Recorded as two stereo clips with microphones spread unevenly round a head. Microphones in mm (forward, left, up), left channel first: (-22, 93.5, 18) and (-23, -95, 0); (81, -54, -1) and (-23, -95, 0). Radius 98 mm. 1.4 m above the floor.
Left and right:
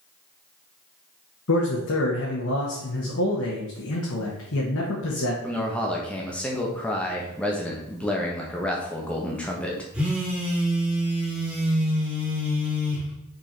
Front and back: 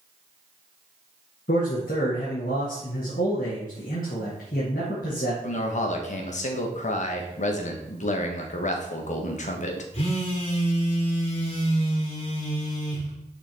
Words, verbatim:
Towards the third, having lost in his old age the intellect he had never possessed. From Norhala came a single cry, resonant, blaring like a wrathful golden trumpet.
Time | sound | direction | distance
1.5 | a man speaking | 60° left | 1.5 m
5.4 | a man speaking | 5° left | 1.4 m
9.9 | a phone buzzing | 5° right | 3 m